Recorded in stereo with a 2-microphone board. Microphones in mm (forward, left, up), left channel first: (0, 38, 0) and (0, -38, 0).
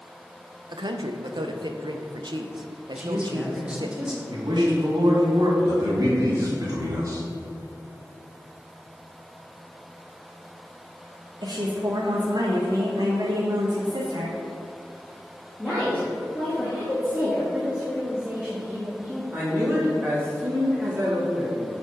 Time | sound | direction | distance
0.7 | a man speaking | 80° right | 0.7 m
3.0 | a man speaking | 15° right (ahead or behind) | 1.4 m
4.3 | a man speaking | 85° right | 2.5 m
5.6 | a man speaking | 55° right (ahead or behind) | 3 m
11.4 | a woman speaking | 65° right (ahead or behind) | 1.0 m
15.6 | a woman speaking | 10° left (ahead or behind) | 1.9 m
17.5 | a woman speaking | 15° right (ahead or behind) | 0.8 m
19.3 | a man speaking | 30° right (ahead or behind) | 2.5 m